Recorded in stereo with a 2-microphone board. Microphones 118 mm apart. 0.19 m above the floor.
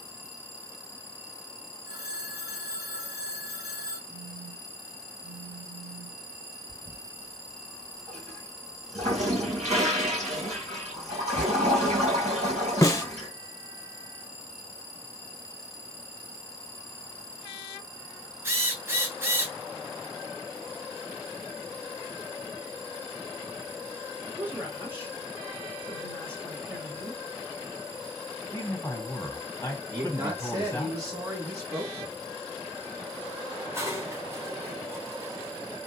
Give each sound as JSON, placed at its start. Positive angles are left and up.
{"t": 1.9, "sound": "a phone ringing", "side_deg": -40, "distance_m": 1.7}
{"t": 4.1, "sound": "a phone buzzing", "side_deg": -55, "distance_m": 2.5}
{"t": 6.7, "sound": "a toilet flushing", "side_deg": -75, "distance_m": 2.5}
{"t": 12.8, "sound": "a snare drum", "side_deg": 30, "distance_m": 0.6}
{"t": 18.4, "sound": "a drill", "side_deg": -25, "distance_m": 3.0}
{"t": 24.2, "sound": "a woman speaking", "side_deg": -20, "distance_m": 1.6}
{"t": 28.5, "sound": "a man speaking", "side_deg": 25, "distance_m": 1.2}
{"t": 29.9, "sound": "a man speaking", "side_deg": -30, "distance_m": 2.5}
{"t": 33.6, "sound": "dishes clattering", "side_deg": -25, "distance_m": 0.9}